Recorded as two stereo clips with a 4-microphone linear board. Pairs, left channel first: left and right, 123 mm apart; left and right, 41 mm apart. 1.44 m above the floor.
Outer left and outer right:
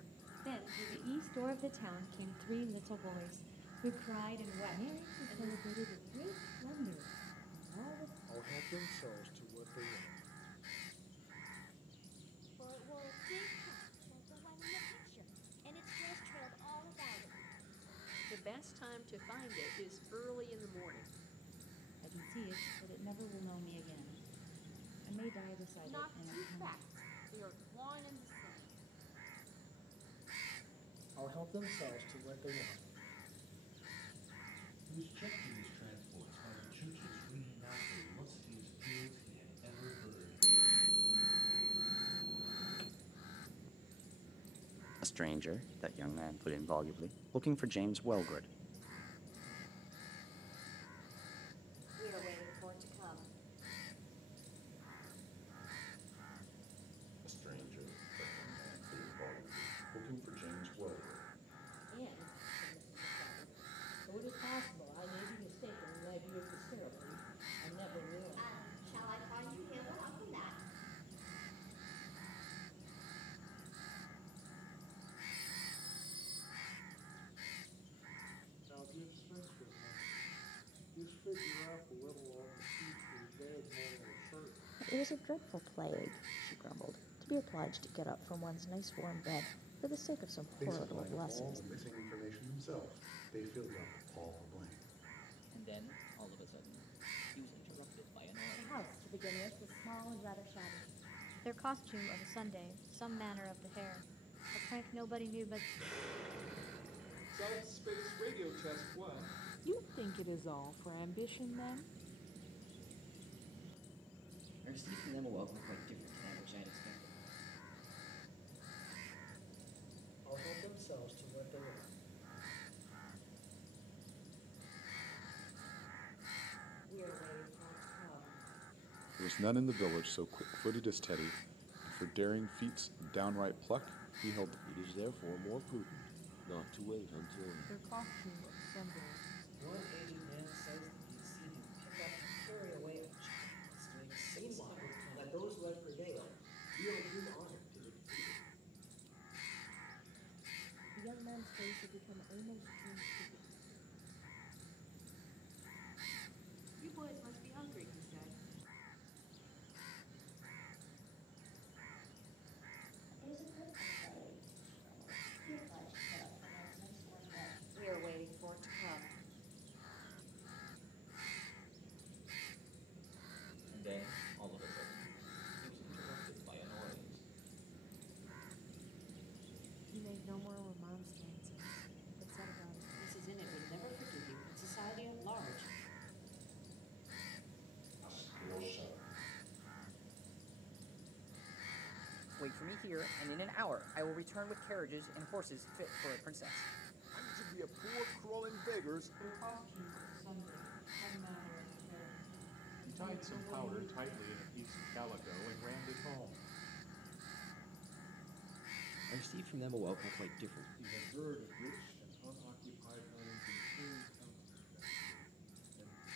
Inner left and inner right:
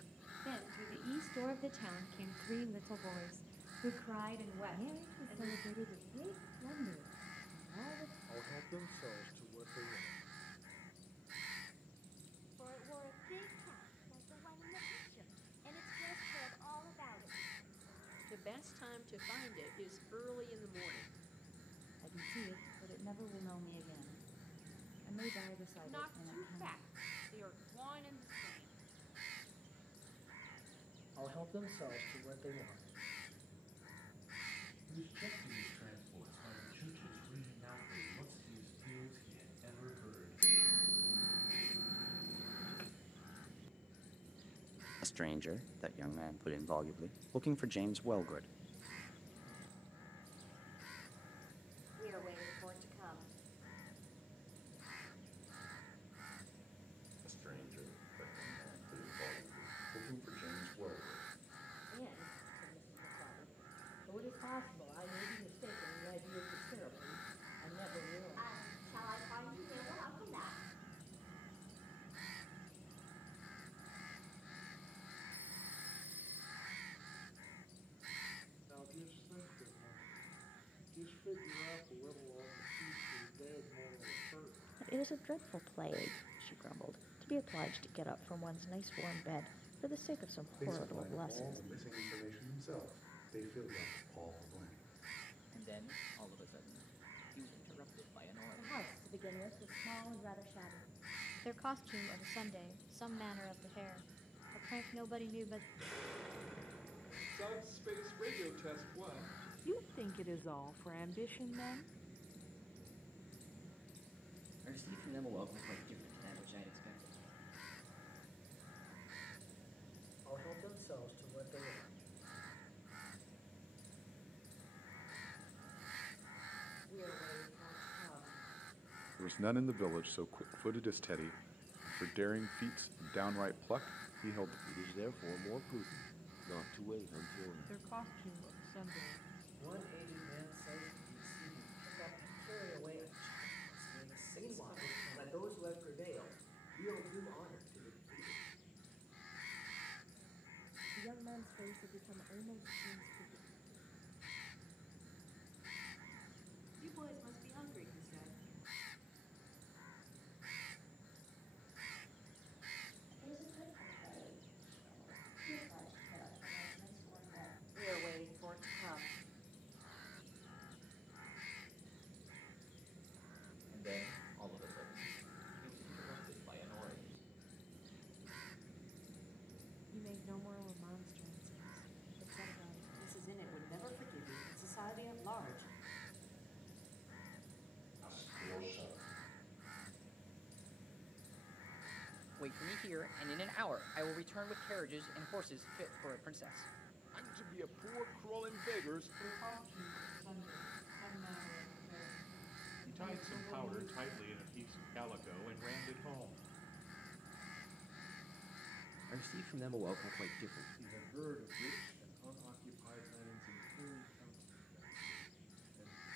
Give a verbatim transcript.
Then to the east door of the town came three little boys, who cried and wept. They celebrated with great splendor. All help themselves to what they want. 我我经常我在外面认识 and it's just heard all about it. The best time to find it is early in the morning. I can see it, but it never will know me again. I may die beside it. Not too fast. They are one and the same. I'll help themselves to what they want. Who's checking these transports are the churches reading out the lustiest tales he had ever heard. A stranger, that young man put in volubly, looking for James Wellgood. We are waiting for it to come. A stranger, that young man put in volubly, looking for James Wellgood. Yes, so it is possible I may be mistaken in the idea of the ceremony. I never will. Uh, shall I call you here? I'll come back. Now this Spencer, this figure out a little on the seat to the dead man of the church. It was a dreadful plague, she grumbled, to be obliged to get up from one's nice warm bed for the sake of some poor little lessons. All the missing information themselves. They filled out Paul blank. And then, all of a sudden, he was interrupted by a noise. The house, to begin with, was small and rather shabby. Their costume of a Sunday, some manner of the hair, a prank nobody knew but... Subspace radio test one. You think it is all for ambition, then? I received an envelope with a different plan which I had expected. I'll help themselves to what they want. There was none in the village so quick-footed as Teddy, and for daring feats and downright pluck, he held it. It is therefore more prudent not to wait until... Their costume of Sunday. One eighty men safe and deceiving took up to carry away a chance. Meanwhile, let those left for Dale deal due honor to the defeated. The young man's face had become almost insipid. You boys must be hungry, he said. It was a good day. We are waiting for it to come. And then, all of a sudden, he was interrupted by an order. He made no more remonstrances, but said about it. Missus Innet would never forgive you in society at large. Wait for me here, and in an hour I will return with carriages and horses fit for a princess. I'm to be a poor, crawling beggar's. He tied some powder tightly in a piece of calico and rammed it home. I received from them a welcome quite different. He had heard of rich and unoccupied lands in King's County.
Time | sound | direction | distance
0.5 | a woman speaking | centre (ahead or behind) | 3 m
4.6 | a woman speaking | 75° right (ahead or behind) | 1.6 m
8.3 | a man speaking | 55° left (ahead or behind) | 1.1 m
12.6 | a woman speaking | 60° left (ahead or behind) | 1.5 m
18.3 | a woman speaking | centre (ahead or behind) | 0.9 m
22.0 | a woman speaking | 85° left | 1.8 m
25.8 | a woman speaking | 30° right (ahead or behind) | 1.4 m
31.2 | a man speaking | 35° right (ahead or behind) | 2.5 m
34.9 | a man speaking | 55° right (ahead or behind) | 6.5 m
40.4 | a chime | 50° left (ahead or behind) | 0.6 m
45.0 | a man speaking | centre (ahead or behind) | 0.5 m
52.0 | a woman speaking | 45° right (ahead or behind) | 3.5 m
57.2 | a man speaking | 65° right (ahead or behind) | 5 m
61.9 | a woman speaking | 55° left (ahead or behind) | 2.5 m
68.4 | a woman speaking | 80° right | 5 m
75.3 | a phone ringing | 45° right (ahead or behind) | 5 m
78.7 | a man speaking | 30° left (ahead or behind) | 3.5 m
84.8 | a woman speaking | 30° left (ahead or behind) | 0.6 m
90.6 | a man speaking | centre (ahead or behind) | 6 m
95.5 | a man speaking | 65° left (ahead or behind) | 1.4 m
98.6 | a woman speaking | 25° left (ahead or behind) | 1.7 m
101.5 | a woman speaking | 5° right (ahead or behind) | 0.9 m
105.8 | an explosion | 5° right (ahead or behind) | 8 m
107.3 | a woman speaking | 40° right (ahead or behind) | 5 m
109.7 | a woman speaking | 45° left (ahead or behind) | 0.6 m
114.6 | a man speaking | 85° right | 3 m
120.2 | a man speaking | 65° left (ahead or behind) | 5 m
126.9 | a woman speaking | 55° left (ahead or behind) | 6 m
129.2 | a man speaking | 50° right (ahead or behind) | 0.6 m
134.7 | a man speaking | 45° left (ahead or behind) | 0.6 m
137.7 | a woman speaking | 35° left (ahead or behind) | 1.5 m
139.6 | a man speaking | 70° right (ahead or behind) | 5.5 m
144.3 | a man speaking | 60° left (ahead or behind) | 5 m
151.0 | a woman speaking | 85° right | 1.2 m
156.8 | a woman speaking | 10° right (ahead or behind) | 4.5 m
163.1 | a woman speaking | 5° left (ahead or behind) | 9.5 m
167.8 | a woman speaking | 65° right (ahead or behind) | 3 m
173.7 | a man speaking | 70° right (ahead or behind) | 5.5 m
179.9 | a woman speaking | 20° right (ahead or behind) | 1.6 m
183.0 | a woman speaking | 85° left | 3.5 m
188.0 | a man speaking | 80° right | 6.5 m
192.4 | a man speaking | 20° right (ahead or behind) | 0.7 m
197.1 | a man speaking | 25° right (ahead or behind) | 0.6 m
199.2 | a woman speaking | 40° right (ahead or behind) | 10 m
202.8 | a man speaking | 30° right (ahead or behind) | 2 m
209.1 | a man speaking | 60° right (ahead or behind) | 0.9 m
210.8 | a man speaking | 55° right (ahead or behind) | 3 m